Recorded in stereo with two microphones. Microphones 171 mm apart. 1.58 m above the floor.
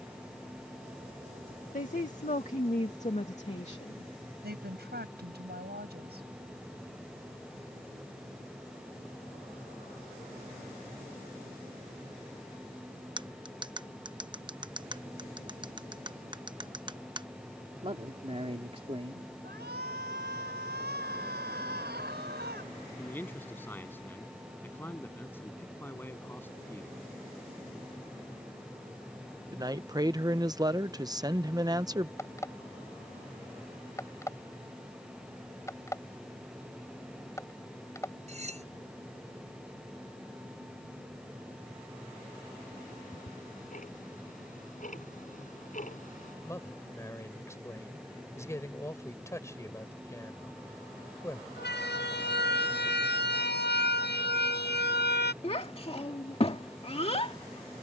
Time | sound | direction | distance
1.7 | a woman speaking | 50° left (ahead or behind) | ?
4.4 | a woman speaking | 70° right (ahead or behind) | ?
13.2 | cutlery clinking | 25° right (ahead or behind) | ?
17.8 | a man speaking | 35° right (ahead or behind) | ?
19.4 | a shout | 85° right | ?
23.0 | a man speaking | 10° left (ahead or behind) | ?
29.5 | a man speaking | 25° right (ahead or behind) | ?
32.2 | an alarm clock | 15° left (ahead or behind) | ?
38.3 | cutlery clinking | 40° right (ahead or behind) | ?
42.8 | ticking | 50° left (ahead or behind) | ?
46.5 | a man speaking | 15° left (ahead or behind) | ?
51.6 | a siren | 90° left | ?
55.4 | a child speaking | 35° left (ahead or behind) | ?